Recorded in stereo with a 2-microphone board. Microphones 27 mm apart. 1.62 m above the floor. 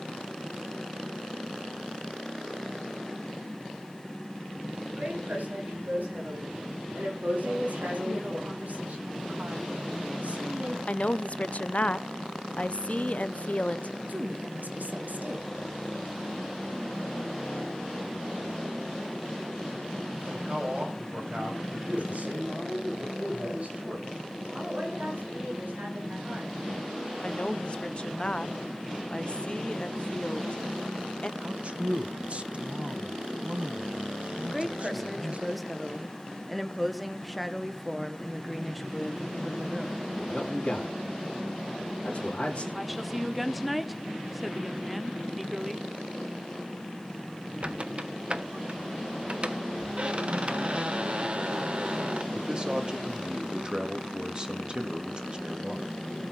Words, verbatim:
Every person grows heavily, and imposing disguising the form. I know he's rich in that. I see and feel it. How often for how? Is the same knowledge of the food has worked? Oh, what did I see is having my heart? I know he's rich in that. I see and feel it. And how true, strong, wonderful. A great personage grows heavily, an imposing, shadowy form in the greenish gloom of the room. Well, you got it. That's what I'd say. I shall see you again tonight, said the young man, eagerly. With this object in view, they traveled towards some timber which was nearby.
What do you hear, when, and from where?
4.9 s a woman speaking: 90° right, 8.5 m; by 8.4 s 80° right, 6 m
7.4 s a woman speaking: 65° right (ahead or behind), 2.5 m
10.9 s a woman speaking: 55° left (ahead or behind), 0.6 m
14.1 s a woman speaking: 70° right (ahead or behind), 1.8 m
20.3 s a man speaking: 40° right (ahead or behind), 7 m
21.9 s a man speaking: 45° right (ahead or behind), 9.5 m
24.5 s a woman speaking: 85° right, 9 m
27.2 s a woman speaking: 40° left (ahead or behind), 0.8 m
31.4 s a man speaking: 35° right (ahead or behind), 1.0 m
34.4 s a woman speaking: 5° left (ahead or behind), 1.2 m
40.2 s a man speaking: 40° left (ahead or behind), 2.5 m
42.7 s a woman speaking: 10° right (ahead or behind), 0.9 m
47.6 s a squeak: 40° right (ahead or behind), 0.8 m
52.3 s a man speaking: 30° right (ahead or behind), 1.9 m